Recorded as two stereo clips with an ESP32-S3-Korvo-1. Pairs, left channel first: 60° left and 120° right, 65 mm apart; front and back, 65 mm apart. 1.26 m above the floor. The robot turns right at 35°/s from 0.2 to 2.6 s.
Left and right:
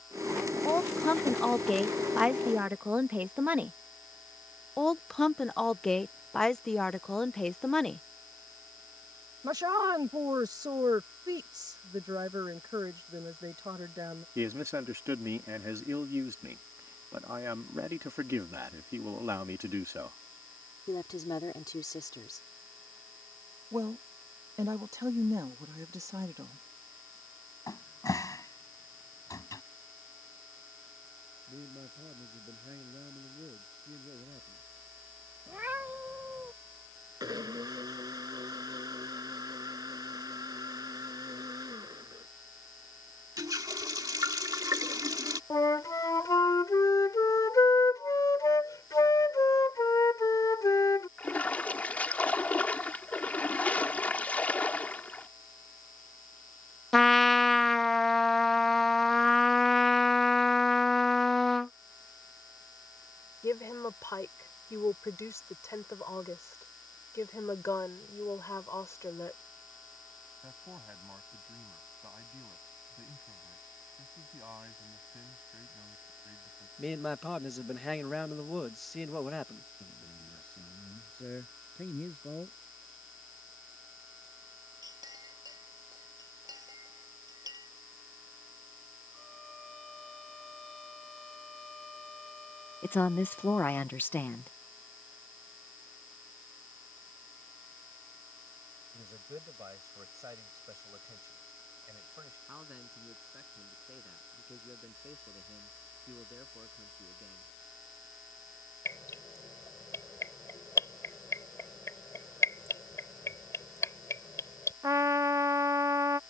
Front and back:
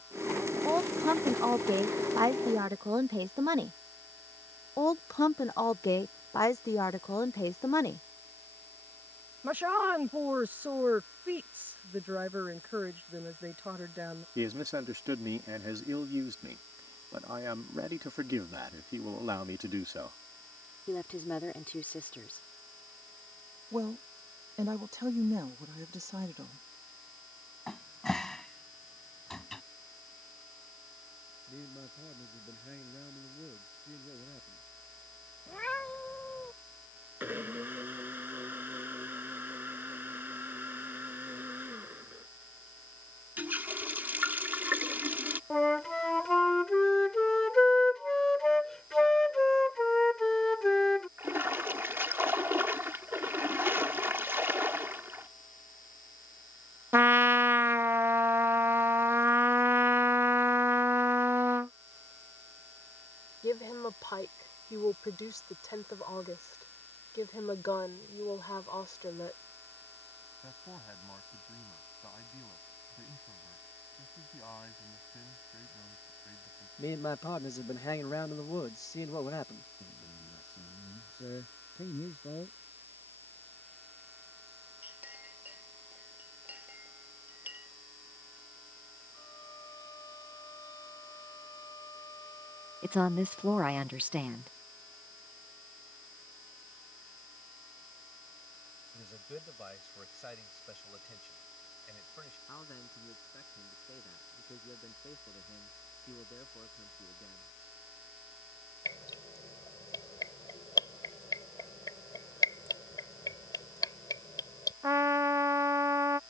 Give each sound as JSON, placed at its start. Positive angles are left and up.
{"t": 0.7, "sound": "a woman speaking", "azimuth_deg": 110}
{"t": 4.8, "sound": "a woman speaking", "azimuth_deg": -20}
{"t": 9.4, "sound": "a woman speaking", "azimuth_deg": -120}
{"t": 14.3, "sound": "a man speaking", "azimuth_deg": -160}
{"t": 20.9, "sound": "a woman speaking", "azimuth_deg": 65}
{"t": 23.7, "sound": "a woman speaking", "azimuth_deg": -150}
{"t": 27.7, "sound": "a cupboard door", "azimuth_deg": 80}
{"t": 31.5, "sound": "a man speaking", "azimuth_deg": -95}
{"t": 35.5, "sound": "a cat meowing", "azimuth_deg": -70}
{"t": 37.2, "sound": "a blender", "azimuth_deg": -120}
{"t": 43.4, "sound": "a running tap", "azimuth_deg": -120}
{"t": 45.5, "sound": "a flute", "azimuth_deg": 80}
{"t": 51.2, "sound": "a splash", "azimuth_deg": 125}
{"t": 56.9, "sound": "a trumpet", "azimuth_deg": 145}
{"t": 63.4, "sound": "a woman speaking", "azimuth_deg": 20}
{"t": 70.4, "sound": "a man speaking", "azimuth_deg": -65}
{"t": 76.8, "sound": "a man speaking", "azimuth_deg": -30}
{"t": 79.8, "sound": "a man speaking", "azimuth_deg": -15}
{"t": 84.8, "sound": "a clink", "azimuth_deg": -115}
{"t": 89.1, "sound": "a violin", "azimuth_deg": -25}
{"t": 92.8, "sound": "a woman speaking", "azimuth_deg": 115}
{"t": 98.9, "sound": "a man speaking", "azimuth_deg": -95}
{"t": 102.5, "sound": "a man speaking", "azimuth_deg": -55}
{"t": 108.8, "sound": "dripping", "azimuth_deg": 15}
{"t": 114.8, "sound": "a trumpet", "azimuth_deg": -150}